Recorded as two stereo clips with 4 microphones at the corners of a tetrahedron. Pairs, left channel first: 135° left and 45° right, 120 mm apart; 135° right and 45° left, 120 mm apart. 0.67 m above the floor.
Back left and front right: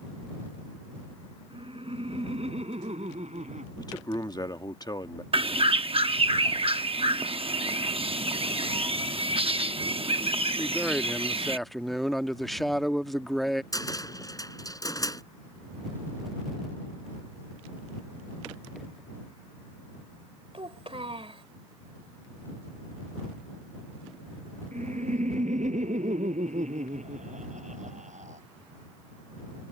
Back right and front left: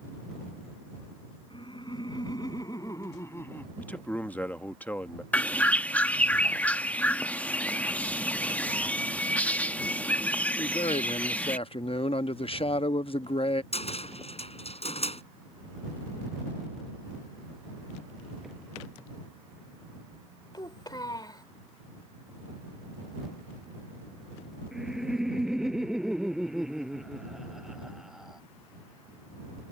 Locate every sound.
1.5 s laughter: 90° right; by 3.7 s 60° right
3.8 s a man speaking: 155° left
5.3 s a bird: 60° right
10.6 s a man speaking: 140° right
13.7 s a cupboard door: 165° right
20.5 s a child speaking: 80° right
24.7 s laughter: 40° right